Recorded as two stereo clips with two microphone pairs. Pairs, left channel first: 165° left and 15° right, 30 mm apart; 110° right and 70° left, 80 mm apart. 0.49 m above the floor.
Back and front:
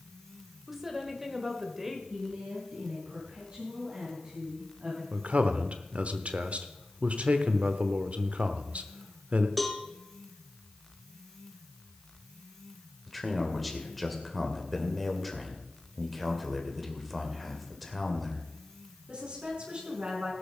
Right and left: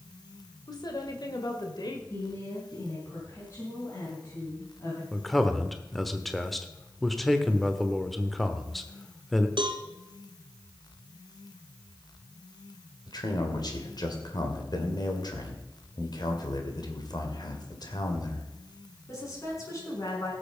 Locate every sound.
0.7 s a woman speaking: 90° right, 1.8 m
2.1 s a woman speaking: 50° right, 4 m
5.1 s a man speaking: 20° right, 1.0 m
9.6 s a cowbell: 80° left, 1.3 m
13.1 s a man speaking: 105° right, 2.5 m
19.1 s a woman speaking: 60° right, 5.5 m